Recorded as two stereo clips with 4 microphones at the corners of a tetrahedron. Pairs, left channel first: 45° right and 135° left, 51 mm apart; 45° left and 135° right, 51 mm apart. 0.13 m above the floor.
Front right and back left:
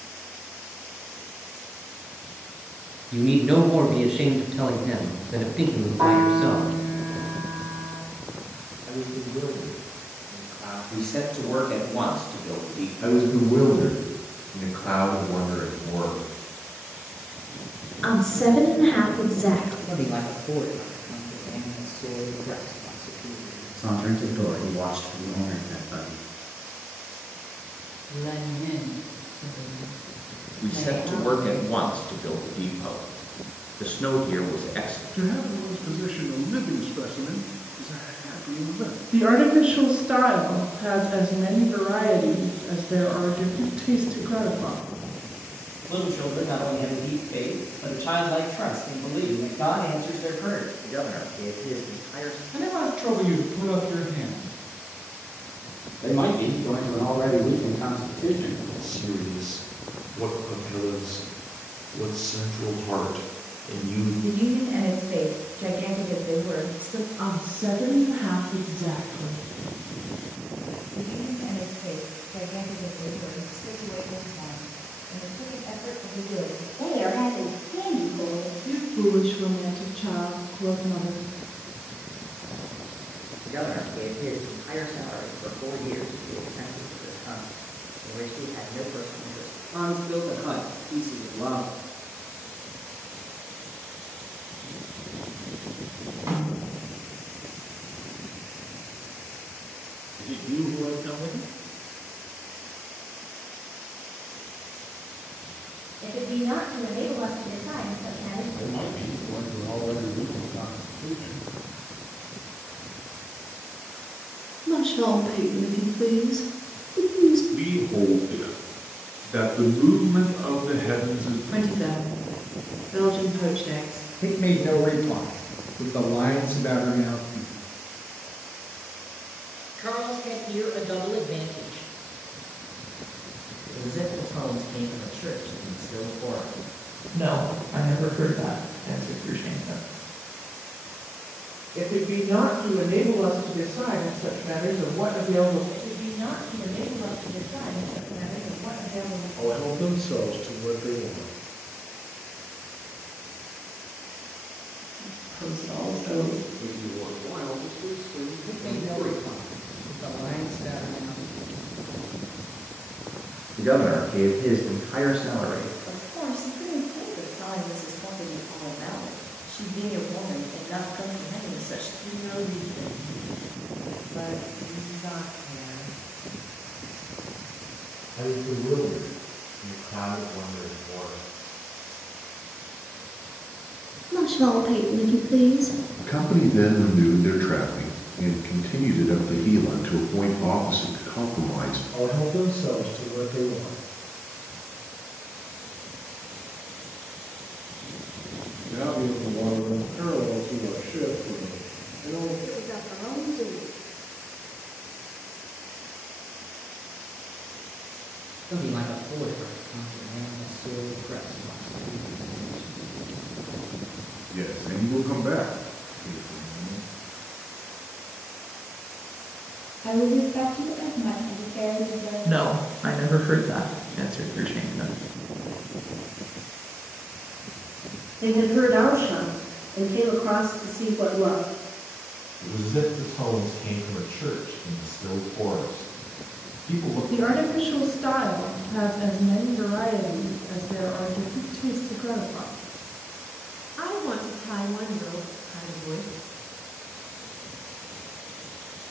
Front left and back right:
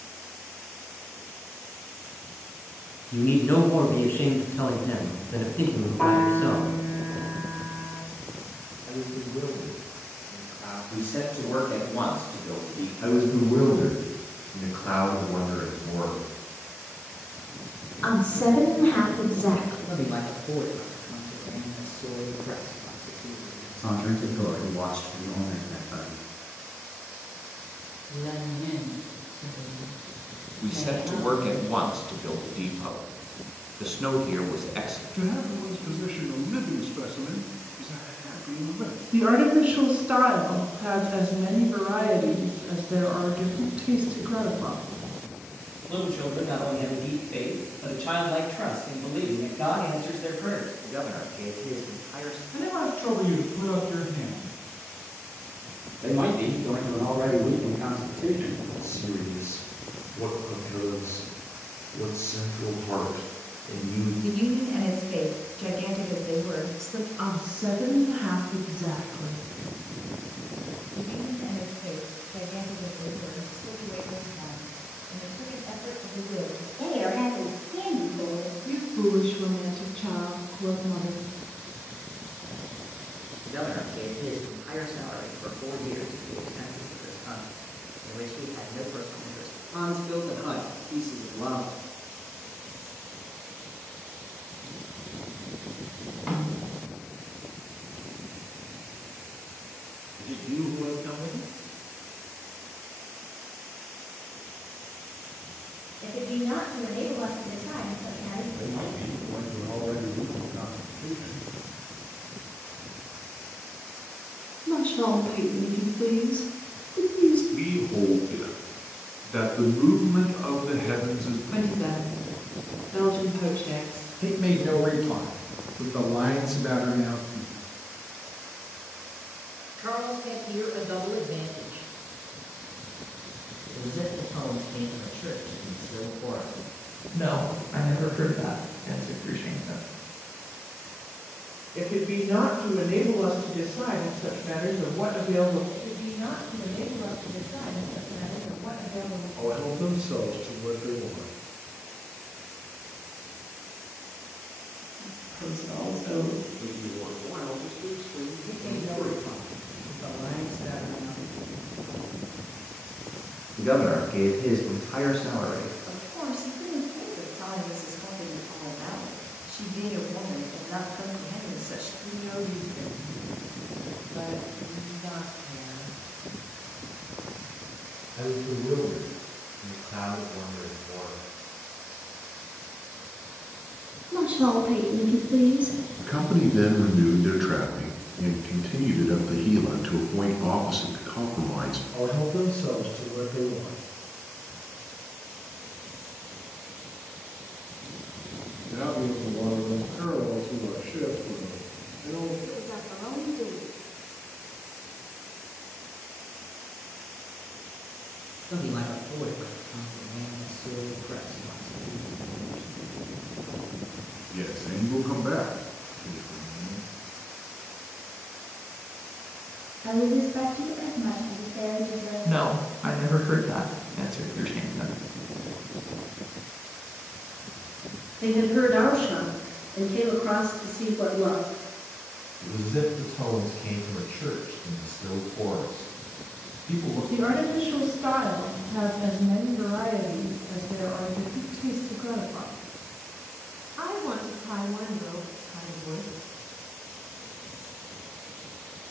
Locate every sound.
3.1 s a man speaking: 60° left, 1.3 m
6.0 s a piano: 130° left, 3.5 m
8.8 s a man speaking: 75° left, 2 m
10.9 s a man speaking: 25° left, 2.5 m
13.0 s a man speaking: 20° left, 1.9 m
18.0 s a woman speaking: 20° left, 1.6 m
19.9 s a man speaking: 5° left, 1.8 m
23.8 s a man speaking: 80° left, 1.2 m
28.1 s a woman speaking: 15° right, 2.5 m
30.6 s a man speaking: 60° right, 1.1 m
35.1 s a man speaking: straight behind, 1.0 m
39.1 s a woman speaking: 175° right, 1.2 m
45.9 s a man speaking: 20° right, 3.5 m
50.8 s a man speaking: 70° right, 1.1 m
52.5 s a man speaking: 75° left, 1.7 m
56.0 s a man speaking: 70° right, 2.5 m
58.6 s a man speaking: 35° left, 2 m
64.2 s a woman speaking: 130° left, 1.5 m
67.2 s a woman speaking: 170° left, 2 m
71.0 s a woman speaking: 15° right, 3 m
76.8 s a woman speaking: 35° right, 3.5 m
78.7 s a woman speaking: straight ahead, 1.4 m
83.5 s a man speaking: 160° left, 1.6 m
89.7 s a man speaking: 150° left, 1.6 m
96.3 s a snare drum: 125° left, 3 m
100.2 s a man speaking: straight behind, 1.1 m
106.0 s a woman speaking: 110° left, 3.5 m
108.6 s a man speaking: 95° right, 2 m
114.7 s a woman speaking: 20° left, 1.2 m
117.5 s a man speaking: 120° left, 1.5 m
121.5 s a woman speaking: 65° left, 1.6 m
124.2 s a man speaking: 55° right, 1.5 m
129.8 s a man speaking: 130° right, 1.5 m
133.7 s a man speaking: 70° left, 1.9 m
137.1 s a woman speaking: 95° left, 2.5 m
141.8 s a woman speaking: 125° left, 2.5 m
145.7 s a woman speaking: 85° left, 3 m
149.4 s a man speaking: 105° right, 1.2 m
155.0 s a woman speaking: 60° left, 2.5 m
156.5 s a man speaking: 140° left, 1.9 m
158.5 s a man speaking: 20° left, 2 m
163.6 s a man speaking: 95° left, 1.2 m
165.9 s a woman speaking: 85° right, 1.7 m
172.0 s a woman speaking: 45° right, 3 m
178.2 s a man speaking: 85° right, 3.5 m
184.1 s a woman speaking: 135° right, 1.1 m
186.0 s a man speaking: 50° right, 1.3 m
191.9 s a man speaking: 5° right, 2.0 m
198.7 s a man speaking: 145° left, 1.5 m
202.4 s a woman speaking: 10° left, 1.2 m
208.5 s a man speaking: 100° left, 1.7 m
214.3 s a man speaking: 145° left, 1.3 m
219.8 s a woman speaking: 95° right, 2.5 m
222.2 s a woman speaking: 160° left, 1.1 m
228.2 s a woman speaking: 120° left, 2.5 m
232.4 s a man speaking: 10° right, 3 m
237.1 s a woman speaking: 100° right, 1.1 m
243.8 s a woman speaking: 120° right, 1.1 m